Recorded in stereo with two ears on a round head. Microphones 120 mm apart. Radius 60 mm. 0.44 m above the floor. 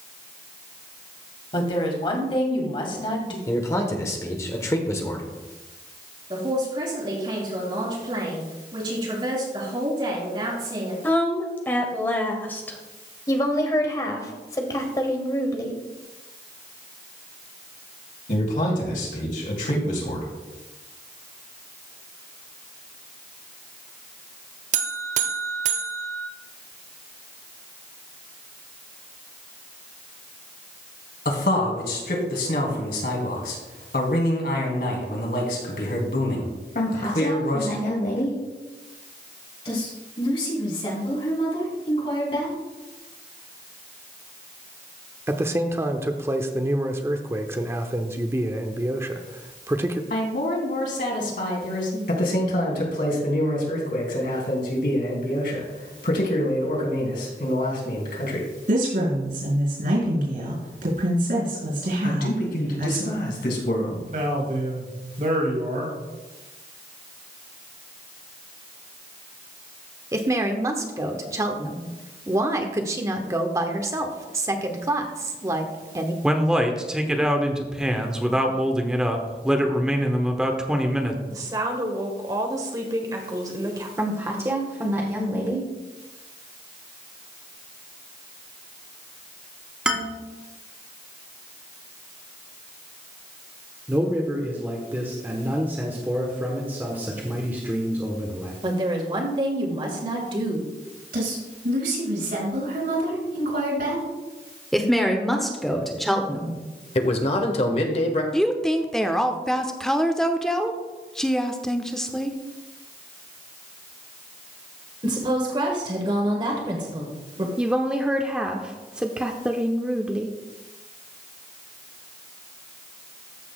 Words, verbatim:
But there is one thing you must not do. In reply to this speech, a treat was ordered. The horse presently came to a large plain, which he traversed the whole day without seeing a... Come at last. You've only heard half, said Catherine rudely. In reply to this speech, a treat was ordered. A thaw which stripped the snow from the sidewalks. A ringing iron night when the lakes could be heard booming. From Clear was I know, lady. Does Lucy resemble her mother? Inquired Beth. At the same time took place the numerous earthquakes in Athens, Euboea, and Boeotia. Particularly, I am more and more satisfied there is... At the same time took place the numerous earthquakes in Athens, Euboea, and Boeotia, particularly at Orchomenus, in the last named country. This rose and this nightingale the princess was to have. I do begin to despise this world. Now then, there you are. If Mary must go to Cheltenham, why could she not go by herself, second class, like any... When light, take it out into pans without molding it up. Let it remain in them about twenty minutes. The sound awoke all the sleeping echoes in the cabin. From Katya, from that young lady? No river is like this, and none sends forth from itself such mighty streams over the land. But there is one thing you must not do. Does Lucy resemble her mother? Inquired Beth. If Mary must go to Cheltenham. It was not until midday breakfast. Do you think they are all fast colors, Ojo? She asked anxiously. And suppose Christ had gone on that principle. You've only heard half, said Catherine rudely.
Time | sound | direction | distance
1.5 | a woman speaking | 40° left (ahead or behind) | 2.5 m
3.5 | a man speaking | 20° left (ahead or behind) | 1.4 m
6.3 | a man speaking | 35° right (ahead or behind) | 5 m
11.0 | a woman speaking | 15° left (ahead or behind) | 1.5 m
13.3 | a woman speaking | 25° left (ahead or behind) | 1.5 m
18.3 | a man speaking | 65° left (ahead or behind) | 3 m
24.7 | a buzzer | 55° right (ahead or behind) | 0.9 m
31.2 | a man speaking | 75° left (ahead or behind) | 3 m
36.8 | a woman speaking | 65° left (ahead or behind) | 2.5 m
39.6 | a woman speaking | 40° left (ahead or behind) | 4 m
45.3 | a man speaking | 20° right (ahead or behind) | 0.7 m
50.1 | a woman speaking | 65° left (ahead or behind) | 3.5 m
52.1 | a man speaking | 75° left (ahead or behind) | 3.5 m
58.7 | a woman speaking | 70° right (ahead or behind) | 4.5 m
62.0 | a man speaking | 65° left (ahead or behind) | 3 m
64.1 | a man speaking | 65° right (ahead or behind) | 3 m
70.1 | a woman speaking | 25° right (ahead or behind) | 1.0 m
76.2 | a man speaking | 5° right (ahead or behind) | 1.0 m
81.3 | a woman speaking | 25° right (ahead or behind) | 1.5 m
84.0 | a woman speaking | 20° right (ahead or behind) | 1.5 m
89.8 | a man speaking | 10° right (ahead or behind) | 4 m
93.9 | a man speaking | 15° right (ahead or behind) | 1.3 m
98.6 | a woman speaking | 35° right (ahead or behind) | 2.0 m
101.1 | a woman speaking | 75° right (ahead or behind) | 4.5 m
104.7 | a woman speaking | centre (ahead or behind) | 1.1 m
107.0 | a man speaking | 45° left (ahead or behind) | 1.4 m
108.3 | a woman speaking | 5° left (ahead or behind) | 0.7 m
115.0 | a woman speaking | 35° right (ahead or behind) | 1.4 m
117.6 | a woman speaking | 5° right (ahead or behind) | 0.7 m